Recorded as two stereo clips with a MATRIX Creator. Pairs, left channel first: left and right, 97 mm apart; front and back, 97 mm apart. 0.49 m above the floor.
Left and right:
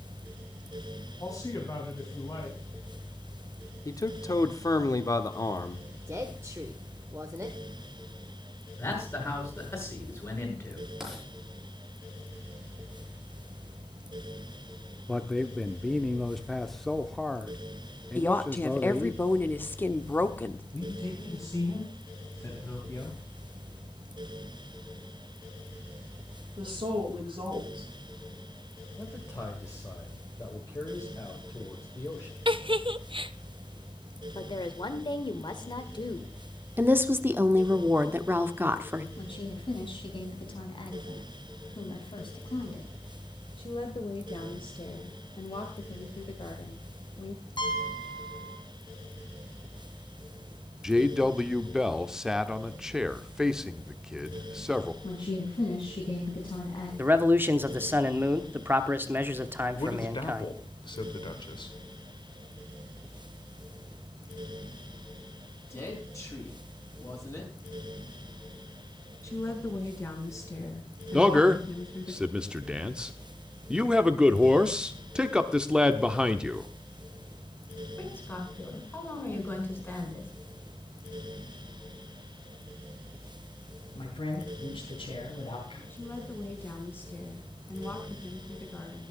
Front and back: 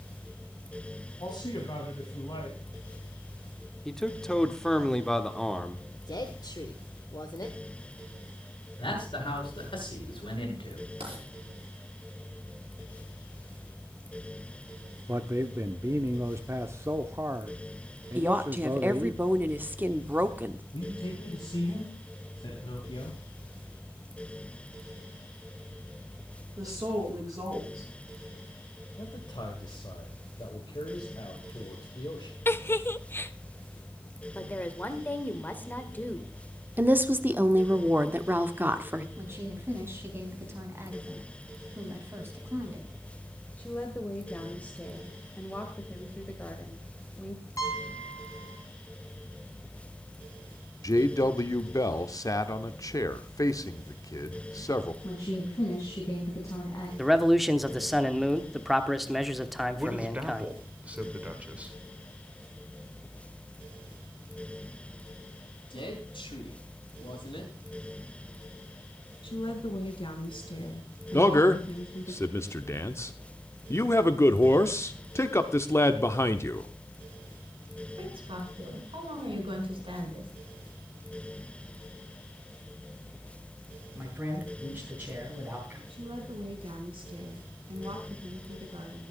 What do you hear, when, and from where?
1.2 s a man speaking: 40° left, 3.5 m
3.9 s a man speaking: 80° left, 1.1 m
6.1 s a woman speaking: 35° right, 1.4 m
8.8 s a man speaking: 30° left, 7 m
11.0 s writing: 175° right, 6.5 m
15.1 s a man speaking: 175° left, 0.8 m
18.1 s a woman speaking: 135° left, 0.9 m
20.7 s a man speaking: 35° left, 3.5 m
26.6 s a woman speaking: 130° right, 8.5 m
29.0 s a man speaking: 35° left, 2.5 m
32.5 s a giggle: 65° right, 0.5 m
34.4 s a woman speaking: 65° left, 1.7 m
36.8 s a woman speaking: 135° right, 1.0 m
39.2 s a woman speaking: 115° left, 4 m
43.6 s a woman speaking: 70° left, 1.7 m
47.6 s a piano: 55° left, 2.5 m
50.8 s a man speaking: 10° right, 0.9 m
55.0 s a woman speaking: 55° left, 4.5 m
57.0 s a man speaking: 95° right, 1.0 m
59.8 s a man speaking: 105° left, 2 m
65.7 s a woman speaking: 30° left, 5 m
69.2 s a woman speaking: 30° left, 4.5 m
71.1 s a man speaking: 20° right, 0.9 m
78.0 s a woman speaking: 160° left, 5 m
84.0 s a man speaking: 110° left, 4 m
85.9 s a woman speaking: 160° left, 4.5 m